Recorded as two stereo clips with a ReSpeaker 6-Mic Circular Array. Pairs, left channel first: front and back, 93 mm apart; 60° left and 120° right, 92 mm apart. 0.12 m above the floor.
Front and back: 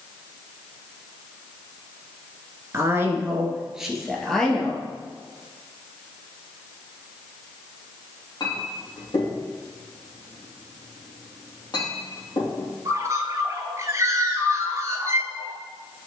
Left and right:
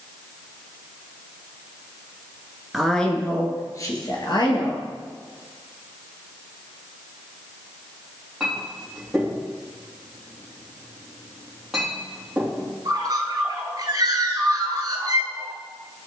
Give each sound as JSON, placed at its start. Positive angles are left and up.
{"t": 2.7, "sound": "a woman speaking", "azimuth_deg": 155, "distance_m": 1.4}
{"t": 8.4, "sound": "a clink", "azimuth_deg": -35, "distance_m": 3.0}
{"t": 12.8, "sound": "a bird", "azimuth_deg": -140, "distance_m": 1.0}